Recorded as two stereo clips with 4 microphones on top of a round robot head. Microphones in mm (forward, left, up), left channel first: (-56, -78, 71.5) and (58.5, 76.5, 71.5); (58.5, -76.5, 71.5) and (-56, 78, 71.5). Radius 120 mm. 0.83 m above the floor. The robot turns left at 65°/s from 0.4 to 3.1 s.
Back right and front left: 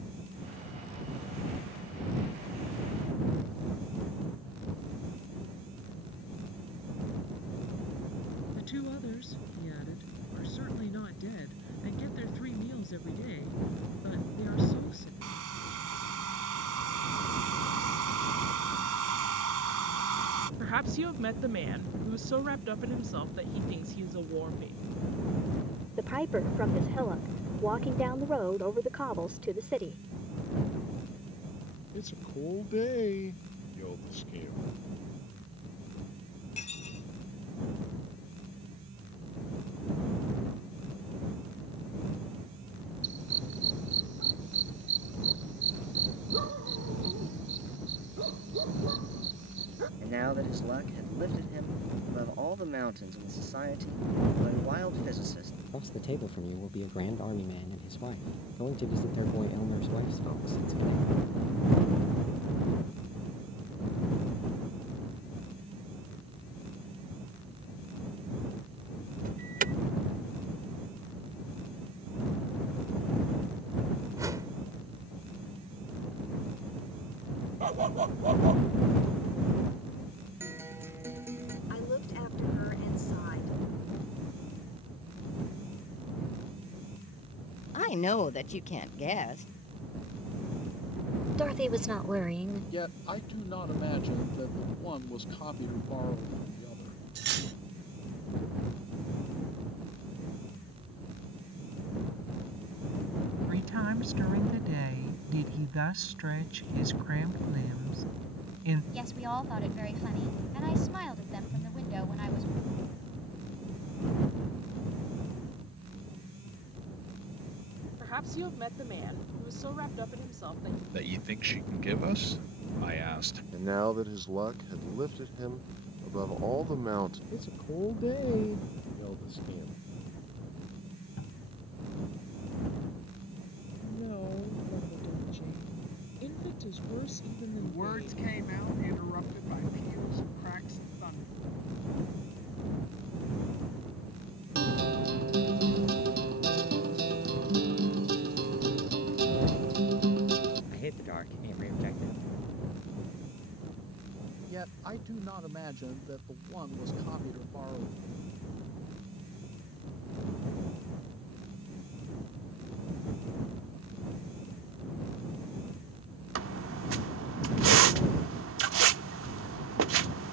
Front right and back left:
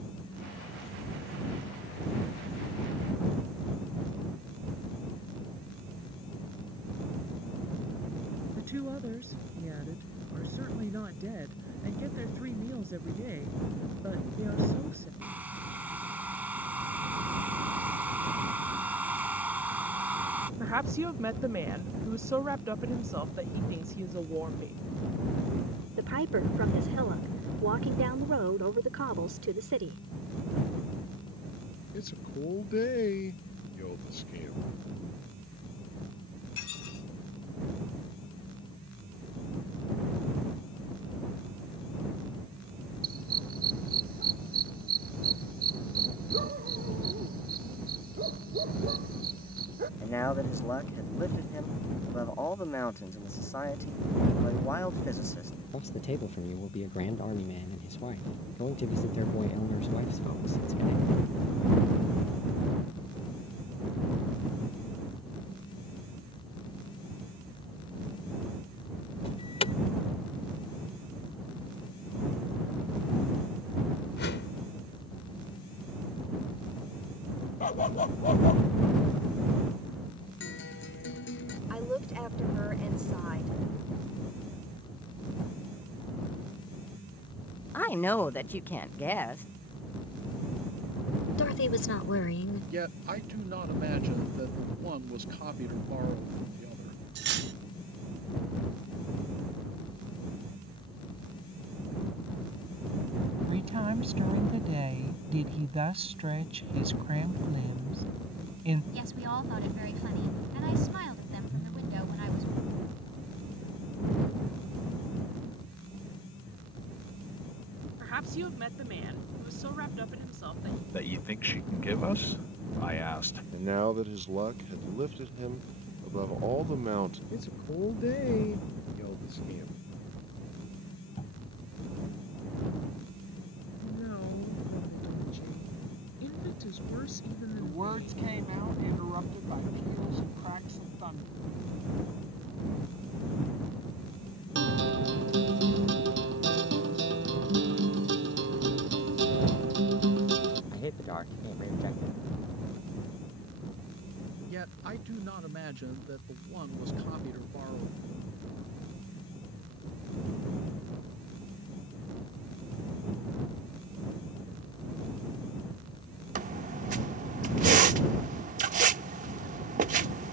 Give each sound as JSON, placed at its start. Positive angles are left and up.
{"t": 8.6, "sound": "a woman speaking", "azimuth_deg": -155}
{"t": 15.2, "sound": "a hair dryer", "azimuth_deg": 45}
{"t": 20.6, "sound": "a woman speaking", "azimuth_deg": 50}
{"t": 26.0, "sound": "a woman speaking", "azimuth_deg": 135}
{"t": 31.9, "sound": "a man speaking", "azimuth_deg": -80}
{"t": 36.6, "sound": "dishes clattering", "azimuth_deg": -70}
{"t": 43.0, "sound": "a dog barking", "azimuth_deg": 80}
{"t": 50.0, "sound": "a man speaking", "azimuth_deg": 20}
{"t": 55.7, "sound": "a man speaking", "azimuth_deg": -85}
{"t": 69.2, "sound": "an alarm", "azimuth_deg": 5}
{"t": 74.2, "sound": "a whoosh", "azimuth_deg": -20}
{"t": 77.6, "sound": "a dog barking", "azimuth_deg": 0}
{"t": 80.4, "sound": "a guitar", "azimuth_deg": -25}
{"t": 81.7, "sound": "a woman speaking", "azimuth_deg": -150}
{"t": 87.7, "sound": "a woman speaking", "azimuth_deg": -125}
{"t": 91.4, "sound": "a woman speaking", "azimuth_deg": -35}
{"t": 92.7, "sound": "a man speaking", "azimuth_deg": 170}
{"t": 97.2, "sound": "cutlery clinking", "azimuth_deg": 90}
{"t": 103.5, "sound": "a woman speaking", "azimuth_deg": 65}
{"t": 108.9, "sound": "a woman speaking", "azimuth_deg": 140}
{"t": 111.5, "sound": "a phone buzzing", "azimuth_deg": -135}
{"t": 118.0, "sound": "a woman speaking", "azimuth_deg": 125}
{"t": 120.9, "sound": "a man speaking", "azimuth_deg": 25}
{"t": 123.5, "sound": "a man speaking", "azimuth_deg": 105}
{"t": 127.3, "sound": "a man speaking", "azimuth_deg": -70}
{"t": 131.2, "sound": "a cupboard door", "azimuth_deg": -115}
{"t": 133.8, "sound": "a woman speaking", "azimuth_deg": -70}
{"t": 137.6, "sound": "a woman speaking", "azimuth_deg": -170}
{"t": 144.6, "sound": "a guitar", "azimuth_deg": 95}
{"t": 150.7, "sound": "a man speaking", "azimuth_deg": -115}
{"t": 154.5, "sound": "a man speaking", "azimuth_deg": 125}
{"t": 166.3, "sound": "a squeak", "azimuth_deg": 75}